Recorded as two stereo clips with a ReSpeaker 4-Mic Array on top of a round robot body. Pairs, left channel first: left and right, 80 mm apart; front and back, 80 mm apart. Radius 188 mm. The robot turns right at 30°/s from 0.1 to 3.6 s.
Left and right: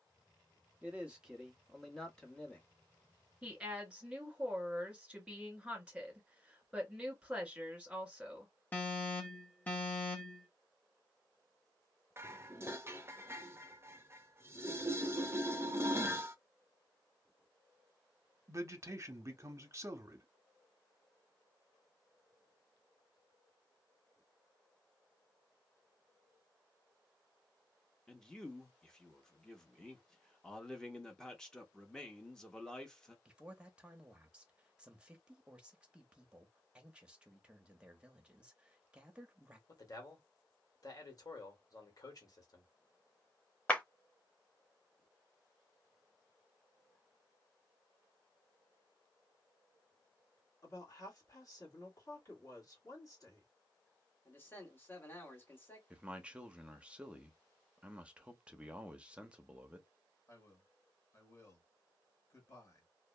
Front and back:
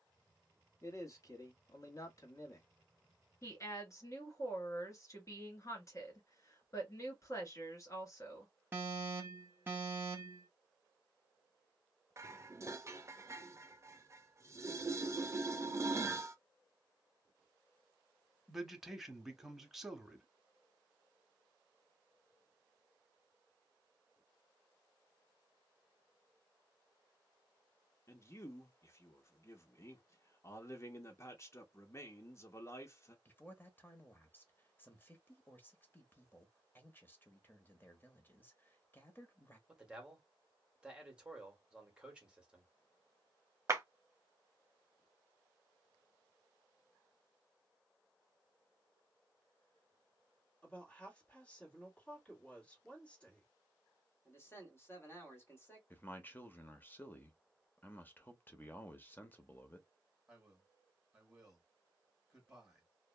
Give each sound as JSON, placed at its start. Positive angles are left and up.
{"t": 0.8, "sound": "a man speaking", "azimuth_deg": -25, "distance_m": 1.3}
{"t": 3.4, "sound": "a woman speaking", "azimuth_deg": -20, "distance_m": 1.7}
{"t": 8.7, "sound": "an alarm", "azimuth_deg": 140, "distance_m": 1.1}
{"t": 12.2, "sound": "dishes clattering", "azimuth_deg": -140, "distance_m": 0.6}
{"t": 18.5, "sound": "a man speaking", "azimuth_deg": -95, "distance_m": 0.8}
{"t": 28.1, "sound": "a man speaking", "azimuth_deg": 15, "distance_m": 0.8}
{"t": 33.2, "sound": "a man speaking", "azimuth_deg": -30, "distance_m": 1.0}
{"t": 39.7, "sound": "a man speaking", "azimuth_deg": 105, "distance_m": 1.3}
{"t": 43.7, "sound": "a clap", "azimuth_deg": 155, "distance_m": 0.8}
{"t": 50.6, "sound": "a woman speaking", "azimuth_deg": 70, "distance_m": 1.8}
{"t": 54.2, "sound": "a man speaking", "azimuth_deg": 40, "distance_m": 1.6}
{"t": 55.9, "sound": "a man speaking", "azimuth_deg": -30, "distance_m": 0.8}
{"t": 60.3, "sound": "a man speaking", "azimuth_deg": 100, "distance_m": 1.8}